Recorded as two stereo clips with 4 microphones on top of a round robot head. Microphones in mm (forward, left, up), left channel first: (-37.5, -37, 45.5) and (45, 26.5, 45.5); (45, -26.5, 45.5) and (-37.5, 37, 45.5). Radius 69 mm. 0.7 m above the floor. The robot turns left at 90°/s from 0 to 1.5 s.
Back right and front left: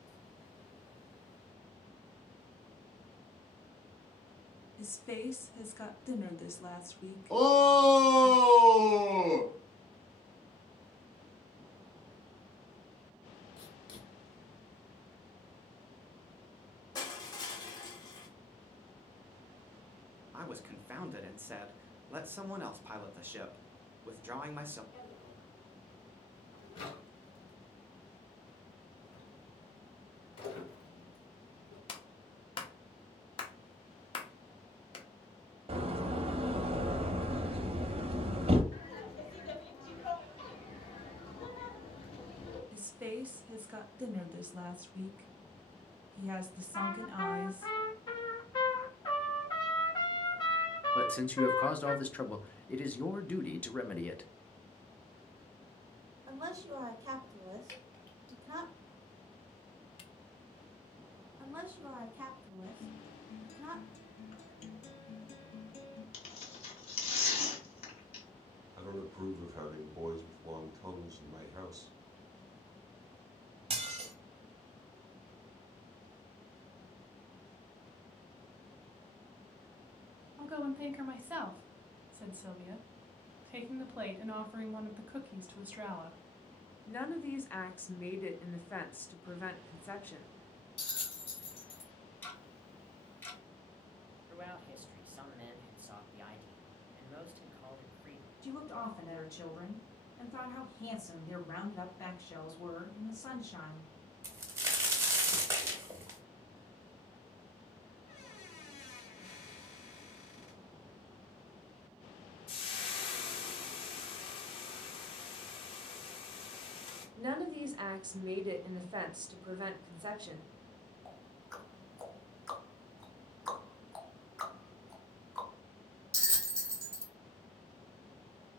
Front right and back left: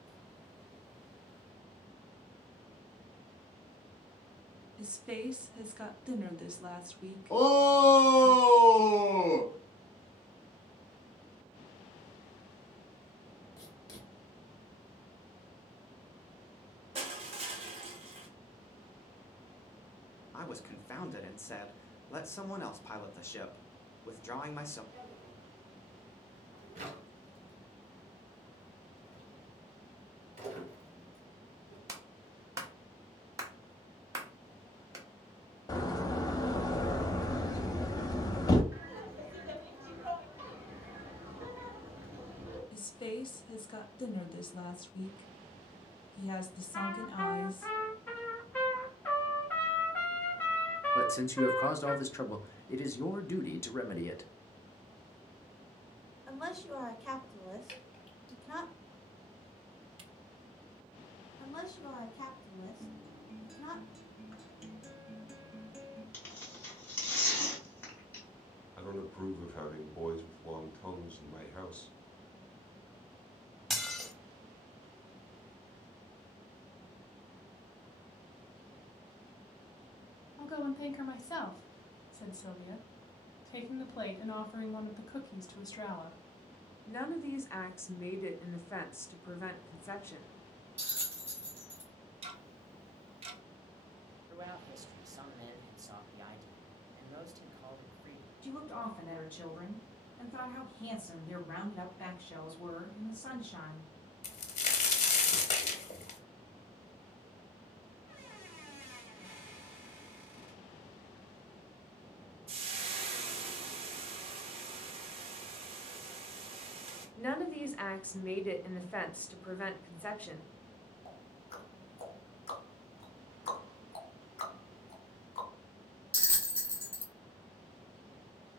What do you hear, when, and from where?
4.8 s a woman speaking: 155° right, 0.7 m
7.3 s a shout: 60° right, 0.7 m
13.6 s writing: 100° right, 0.9 m
16.9 s crushing: 170° left, 0.5 m
20.3 s a man speaking: 10° right, 0.6 m
24.9 s a drawer: 175° left, 1.6 m
31.9 s a clap: 165° right, 0.7 m
35.7 s a door slam: 15° left, 0.5 m
38.7 s laughter: 155° right, 1.3 m
42.7 s a woman speaking: 30° right, 0.7 m
46.7 s a trumpet: 105° right, 0.9 m
51.0 s a man speaking: 75° right, 0.6 m
56.3 s a woman speaking: 55° left, 0.8 m
57.7 s dripping: 75° right, 0.8 m
60.0 s a camera shutter: straight behind, 0.5 m
61.4 s a woman speaking: 25° right, 1.0 m
62.8 s a guitar: 130° right, 0.5 m
66.1 s tearing paper: 110° right, 1.0 m
68.8 s a man speaking: 30° left, 0.8 m
73.7 s dishes clattering: 50° left, 0.7 m
80.4 s a woman speaking: 25° right, 0.8 m
86.9 s a woman speaking: 85° right, 0.6 m
90.8 s a bell: 150° right, 2 m
92.2 s ticking: 145° left, 0.6 m
94.3 s a man speaking: 105° left, 0.6 m
98.4 s a woman speaking: 100° right, 0.9 m
104.2 s a crack: 25° right, 0.6 m
108.0 s a squeak: 145° right, 1.6 m
112.5 s frying: 175° left, 0.6 m
117.2 s a woman speaking: 30° left, 0.6 m
121.0 s ticking: 55° right, 1.1 m
126.1 s a bell: 10° left, 1.1 m